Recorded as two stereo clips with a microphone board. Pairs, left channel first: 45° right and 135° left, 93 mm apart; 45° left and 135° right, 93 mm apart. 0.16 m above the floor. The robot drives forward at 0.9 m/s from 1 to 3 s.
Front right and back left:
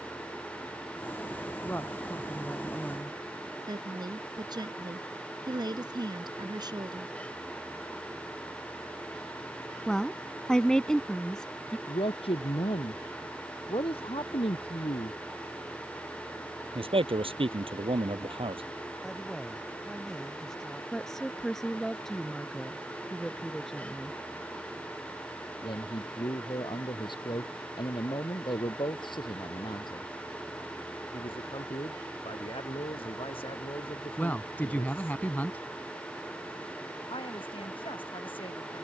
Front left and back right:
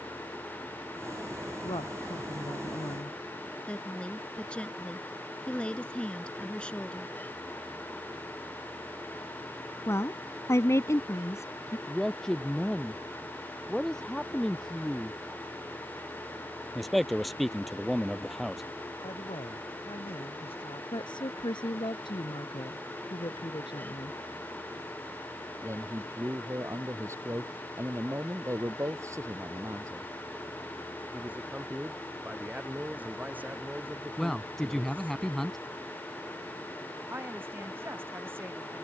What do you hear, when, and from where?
1.6 s a woman speaking: 20° left; by 3.2 s 25° left
3.7 s a woman speaking: 120° left
9.9 s a woman speaking: 30° left
11.9 s a man speaking: 40° right
16.8 s a man speaking: 135° left
19.0 s a man speaking: 40° left
20.9 s a woman speaking: 40° left
25.6 s a man speaking: 80° right
31.1 s a man speaking: 65° right
34.2 s a man speaking: 30° right
37.1 s a woman speaking: 70° right